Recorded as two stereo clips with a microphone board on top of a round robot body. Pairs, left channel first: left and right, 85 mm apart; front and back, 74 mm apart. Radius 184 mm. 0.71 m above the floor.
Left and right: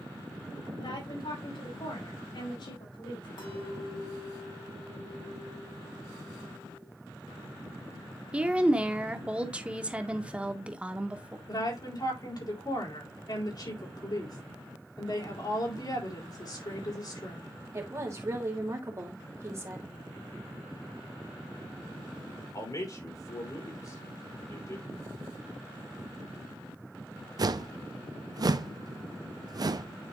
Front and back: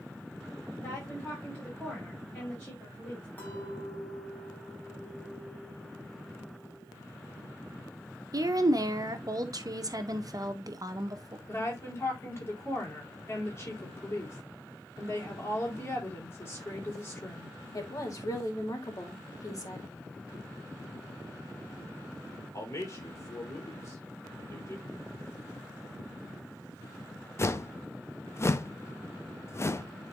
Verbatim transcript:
I've been talking to the coroner and the chief of police. Here and there, old trees had been felled the autumn before. But I've been talking to the coroner and the chief of police, and they have all of the evidence as straight as a string. It was really remarkable, he said. I'll meet you in four weeks. You do.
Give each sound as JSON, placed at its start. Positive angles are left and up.
{"t": 0.8, "sound": "a woman speaking", "azimuth_deg": 75, "distance_m": 6.0}
{"t": 3.4, "sound": "a clink", "azimuth_deg": 65, "distance_m": 3.5}
{"t": 8.3, "sound": "a woman speaking", "azimuth_deg": -165, "distance_m": 1.5}
{"t": 11.5, "sound": "a woman speaking", "azimuth_deg": 55, "distance_m": 4.0}
{"t": 17.7, "sound": "a woman speaking", "azimuth_deg": -35, "distance_m": 3.0}
{"t": 22.5, "sound": "a man speaking", "azimuth_deg": 45, "distance_m": 3.5}
{"t": 27.4, "sound": "a whoosh", "azimuth_deg": -50, "distance_m": 0.7}